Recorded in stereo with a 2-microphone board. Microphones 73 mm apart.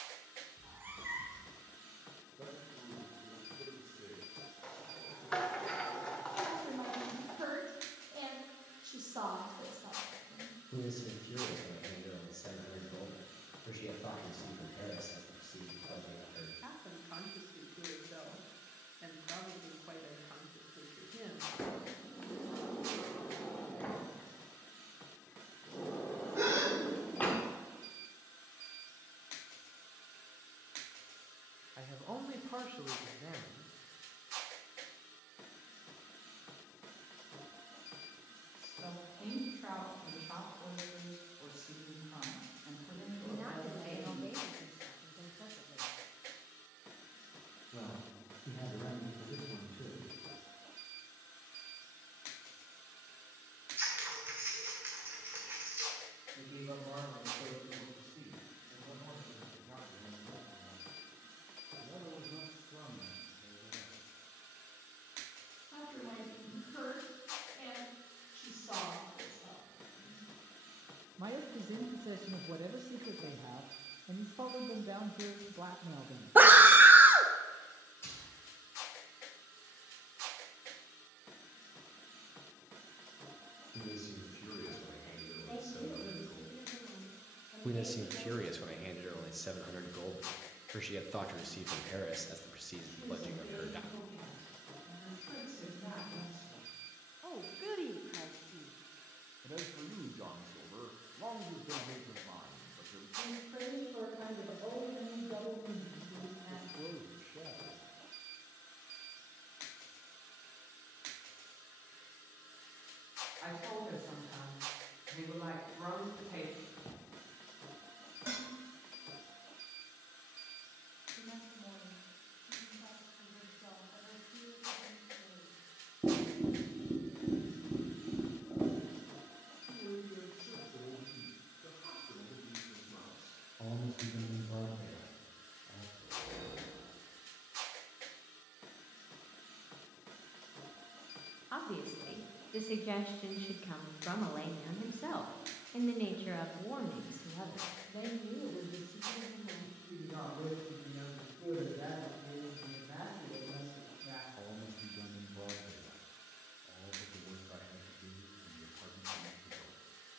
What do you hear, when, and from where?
0.6 s a cat meowing: 30° right (ahead or behind), 0.7 m
2.4 s a man speaking: 35° right (ahead or behind), 1.3 m
4.6 s a rattle: 15° left (ahead or behind), 0.6 m
6.5 s a woman speaking: 80° right, 1.3 m
10.7 s a man speaking: 70° left (ahead or behind), 1.4 m
16.6 s a woman speaking: 20° right (ahead or behind), 1.0 m
21.5 s a sliding door: 20° left (ahead or behind), 1.0 m
26.4 s a gasp: 40° right (ahead or behind), 1.2 m
31.8 s a man speaking: 30° right (ahead or behind), 0.6 m
38.6 s a woman speaking: 10° right (ahead or behind), 1.9 m
43.2 s a woman speaking: 15° right (ahead or behind), 0.6 m
47.7 s a man speaking: 35° left (ahead or behind), 1.6 m
53.8 s scissors: 30° right (ahead or behind), 1.2 m
56.3 s a man speaking: 70° right (ahead or behind), 2.5 m
59.6 s a man speaking: 25° right (ahead or behind), 0.8 m
65.7 s a woman speaking: 25° left (ahead or behind), 3.5 m
71.2 s a man speaking: 70° right (ahead or behind), 0.5 m
76.3 s a scream: 25° right (ahead or behind), 0.6 m
78.0 s a splash: 40° left (ahead or behind), 3.5 m
83.7 s a man speaking: 50° left (ahead or behind), 1.5 m
85.4 s a woman speaking: 5° left (ahead or behind), 2 m
87.6 s a man speaking: centre (ahead or behind), 0.6 m
92.8 s a woman speaking: 40° left (ahead or behind), 3 m
97.2 s a woman speaking: 5° right (ahead or behind), 0.6 m
99.4 s a man speaking: 45° right (ahead or behind), 0.6 m
103.2 s a woman speaking: 50° right (ahead or behind), 1.8 m
106.5 s a man speaking: 20° right (ahead or behind), 0.5 m
113.4 s a woman speaking: 30° right (ahead or behind), 2.5 m
116.6 s a crack: 80° left, 1.3 m
118.3 s dishes clattering: 35° right (ahead or behind), 1.8 m
121.2 s a woman speaking: 30° left (ahead or behind), 1.7 m
126.0 s tapping: 10° right (ahead or behind), 0.9 m
129.7 s a man speaking: 55° left (ahead or behind), 1.2 m
133.6 s a man speaking: 65° left (ahead or behind), 1.0 m
135.9 s a whoosh: 75° right (ahead or behind), 3 m
141.5 s a woman speaking: 25° left (ahead or behind), 0.9 m
147.9 s a woman speaking: 75° left (ahead or behind), 1.0 m
149.8 s a man speaking: 55° right (ahead or behind), 2.5 m
154.4 s a man speaking: 35° right (ahead or behind), 0.9 m